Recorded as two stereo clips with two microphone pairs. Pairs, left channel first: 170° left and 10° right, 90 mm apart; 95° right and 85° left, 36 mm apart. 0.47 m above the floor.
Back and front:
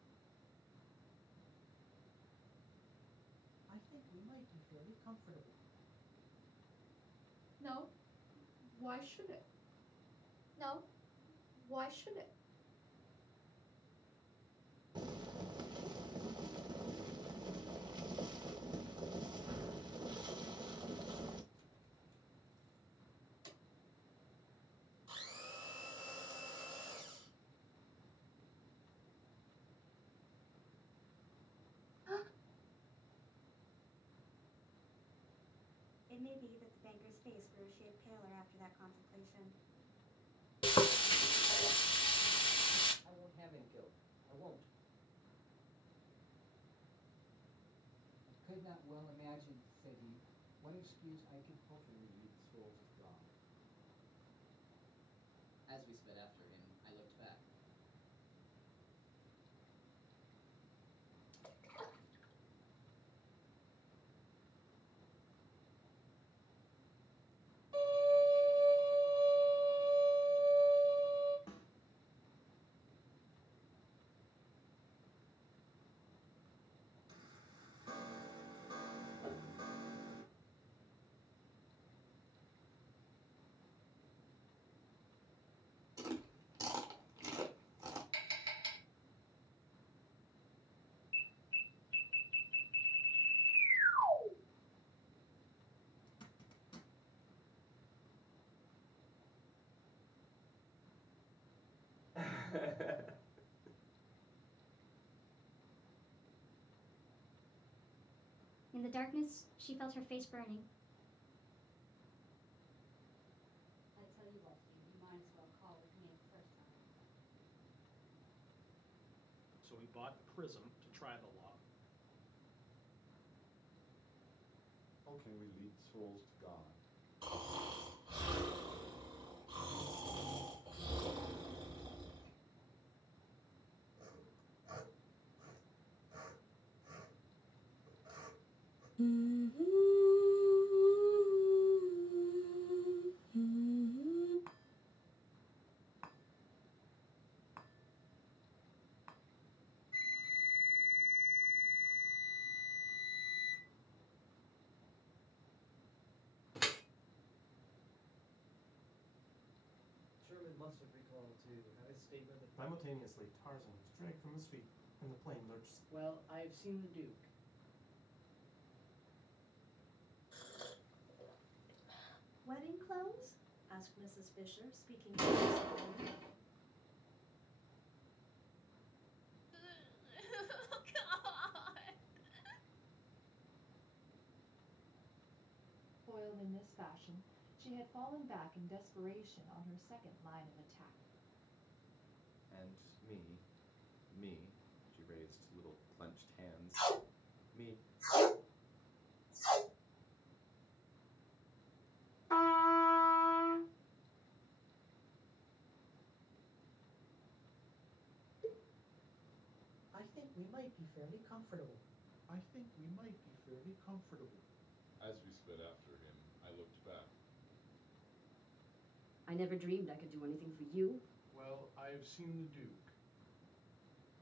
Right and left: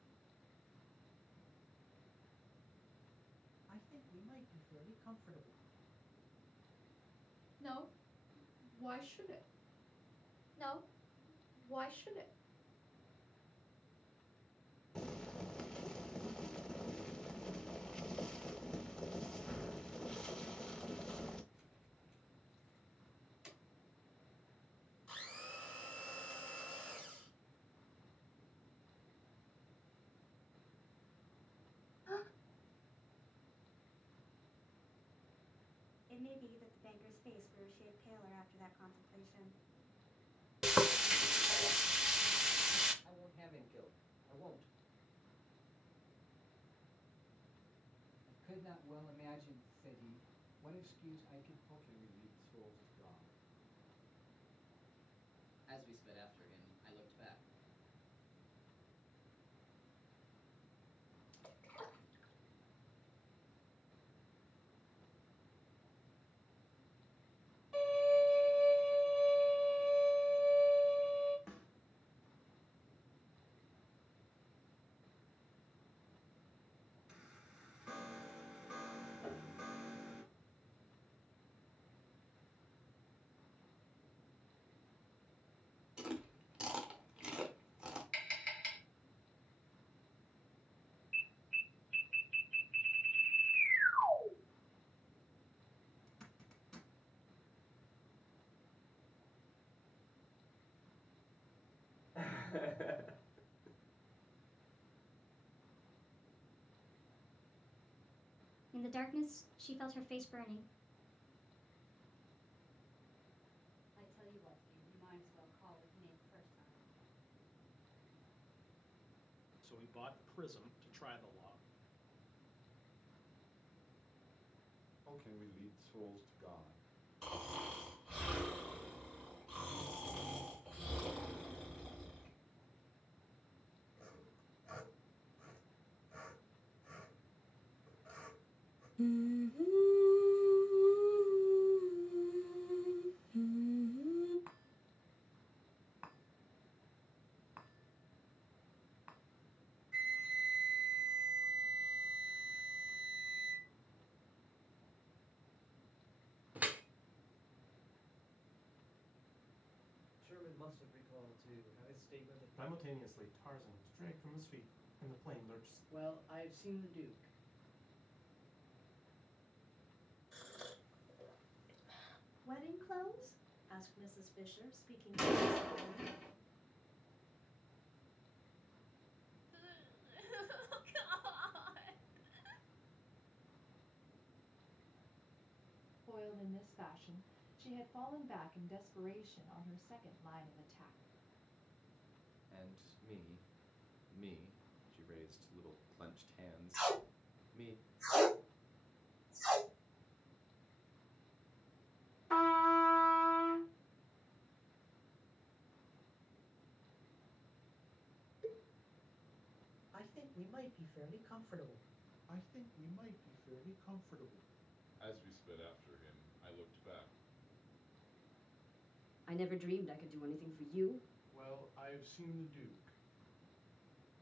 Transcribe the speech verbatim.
I think we might be fairly comfortable. No. Why should it? No. Why should it? It may be that the banker's face grew a shade paler after that contemplation. I won't have him killed. I won't. I could not well imagine, said he, what excuse I could paltry read the souls of God. As we sped after him, I looked back. In the darkness, she felt her face burning. I tell you what, Steve, you might as well call it me the first time. So we bought the prism to try the law. How can we lead souls to God? Sherman must have recalled, too, how his statement that... Simultaneously, Tarzan was dragged from his feet, and the plane lurched... Well, I've seen the Duke. Wedding clothes? Asked Missus Fisher, speaking to Missus Oh, God! Foiled in this fashion, she had fallen back in desperation on her second line of attack. And me, me, she raised little clenched hands, me. I think we might be fairly comfortable. I think we might be fairly comfortable. As we sped after him, I looked back. I never dreamed I could do anything for you. Well, I've seen the Duke.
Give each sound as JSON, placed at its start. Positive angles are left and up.
{"t": 3.7, "sound": "a man speaking", "azimuth_deg": -10, "distance_m": 3.5}
{"t": 7.6, "sound": "a woman speaking", "azimuth_deg": 5, "distance_m": 0.9}
{"t": 10.6, "sound": "a woman speaking", "azimuth_deg": -55, "distance_m": 1.2}
{"t": 14.9, "sound": "boiling", "azimuth_deg": -30, "distance_m": 0.6}
{"t": 21.5, "sound": "keys jangling", "azimuth_deg": 5, "distance_m": 2.0}
{"t": 25.1, "sound": "a blender", "azimuth_deg": -25, "distance_m": 2.0}
{"t": 32.1, "sound": "a gasp", "azimuth_deg": -80, "distance_m": 0.5}
{"t": 36.1, "sound": "a woman speaking", "azimuth_deg": -45, "distance_m": 1.3}
{"t": 40.6, "sound": "frying", "azimuth_deg": 160, "distance_m": 0.6}
{"t": 43.0, "sound": "a man speaking", "azimuth_deg": -5, "distance_m": 2.0}
{"t": 48.3, "sound": "a man speaking", "azimuth_deg": -5, "distance_m": 3.0}
{"t": 51.7, "sound": "a man speaking", "azimuth_deg": 0, "distance_m": 3.5}
{"t": 55.7, "sound": "a man speaking", "azimuth_deg": 10, "distance_m": 3.0}
{"t": 61.3, "sound": "a splash", "azimuth_deg": -125, "distance_m": 0.9}
{"t": 67.7, "sound": "a violin", "azimuth_deg": 5, "distance_m": 2.5}
{"t": 71.5, "sound": "a snare drum", "azimuth_deg": 180, "distance_m": 1.7}
{"t": 77.1, "sound": "a chime", "azimuth_deg": 15, "distance_m": 2.0}
{"t": 79.2, "sound": "a piano", "azimuth_deg": -15, "distance_m": 1.6}
{"t": 86.0, "sound": "chewing", "azimuth_deg": 25, "distance_m": 1.0}
{"t": 88.1, "sound": "tapping", "azimuth_deg": -25, "distance_m": 3.5}
{"t": 91.1, "sound": "an alarm", "azimuth_deg": -10, "distance_m": 3.0}
{"t": 96.1, "sound": "a zipper", "azimuth_deg": -170, "distance_m": 1.0}
{"t": 102.2, "sound": "laughter", "azimuth_deg": -105, "distance_m": 0.9}
{"t": 108.7, "sound": "a woman speaking", "azimuth_deg": -150, "distance_m": 0.7}
{"t": 114.0, "sound": "a woman speaking", "azimuth_deg": 5, "distance_m": 2.5}
{"t": 119.6, "sound": "a man speaking", "azimuth_deg": -40, "distance_m": 0.7}
{"t": 125.0, "sound": "a man speaking", "azimuth_deg": 160, "distance_m": 1.6}
{"t": 127.2, "sound": "snoring", "azimuth_deg": -10, "distance_m": 3.5}
{"t": 134.0, "sound": "sawing", "azimuth_deg": -25, "distance_m": 2.0}
{"t": 139.0, "sound": "singing", "azimuth_deg": -165, "distance_m": 0.6}
{"t": 144.5, "sound": "a chime", "azimuth_deg": 50, "distance_m": 0.9}
{"t": 149.9, "sound": "a flute", "azimuth_deg": 155, "distance_m": 2.0}
{"t": 156.6, "sound": "dripping", "azimuth_deg": 80, "distance_m": 0.6}
{"t": 160.2, "sound": "a man speaking", "azimuth_deg": 0, "distance_m": 1.6}
{"t": 162.6, "sound": "a man speaking", "azimuth_deg": -175, "distance_m": 2.0}
{"t": 165.9, "sound": "a man speaking", "azimuth_deg": -5, "distance_m": 1.3}
{"t": 170.3, "sound": "a gasp", "azimuth_deg": 180, "distance_m": 1.2}
{"t": 172.4, "sound": "a woman speaking", "azimuth_deg": -45, "distance_m": 1.5}
{"t": 175.1, "sound": "a door slam", "azimuth_deg": 0, "distance_m": 1.4}
{"t": 179.5, "sound": "crying", "azimuth_deg": 90, "distance_m": 0.5}
{"t": 186.1, "sound": "a woman speaking", "azimuth_deg": -10, "distance_m": 0.8}
{"t": 192.5, "sound": "a man speaking", "azimuth_deg": 135, "distance_m": 0.7}
{"t": 196.7, "sound": "tape being pulled", "azimuth_deg": 175, "distance_m": 1.1}
{"t": 202.3, "sound": "a trumpet", "azimuth_deg": -155, "distance_m": 1.4}
{"t": 208.4, "sound": "a cowbell", "azimuth_deg": 15, "distance_m": 1.6}
{"t": 209.9, "sound": "a man speaking", "azimuth_deg": -15, "distance_m": 2.5}
{"t": 212.3, "sound": "a man speaking", "azimuth_deg": -40, "distance_m": 1.0}
{"t": 215.0, "sound": "a man speaking", "azimuth_deg": -20, "distance_m": 2.5}
{"t": 219.3, "sound": "a woman speaking", "azimuth_deg": -35, "distance_m": 0.9}
{"t": 221.3, "sound": "a man speaking", "azimuth_deg": -70, "distance_m": 1.6}